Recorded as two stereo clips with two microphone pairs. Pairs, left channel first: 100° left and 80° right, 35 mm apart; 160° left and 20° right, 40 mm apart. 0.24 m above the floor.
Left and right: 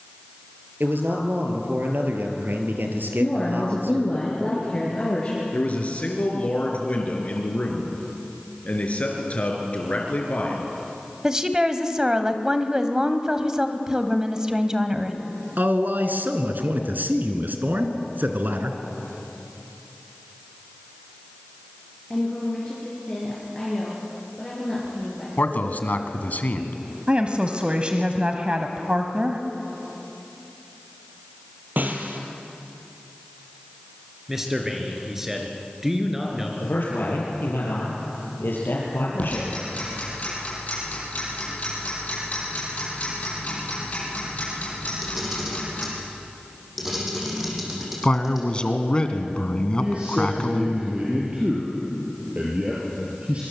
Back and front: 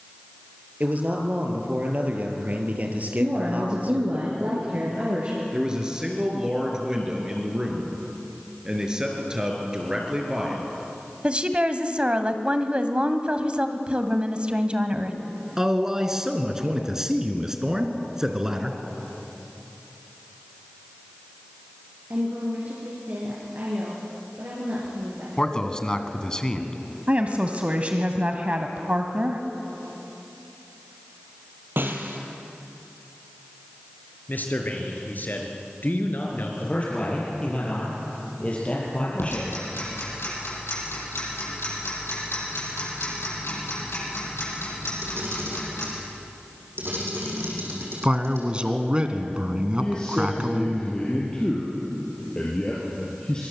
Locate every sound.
0.8 s a man speaking: 70° right, 4 m
3.2 s a woman speaking: 30° left, 4.5 m
5.5 s a man speaking: 50° left, 4 m
11.2 s a woman speaking: 35° right, 1.5 m
15.6 s a man speaking: 95° right, 2.5 m
22.1 s a woman speaking: 15° left, 5.5 m
25.4 s a man speaking: 95° left, 2.0 m
27.1 s a woman speaking: 50° right, 1.4 m
31.8 s a snare drum: 50° right, 2.5 m
34.3 s a man speaking: 160° right, 4 m
36.6 s a man speaking: 105° left, 5.5 m
39.2 s ticking: 145° left, 7.5 m
45.0 s a camera shutter: 5° left, 7 m
48.0 s a man speaking: 40° left, 1.9 m
49.8 s a man speaking: 130° right, 4 m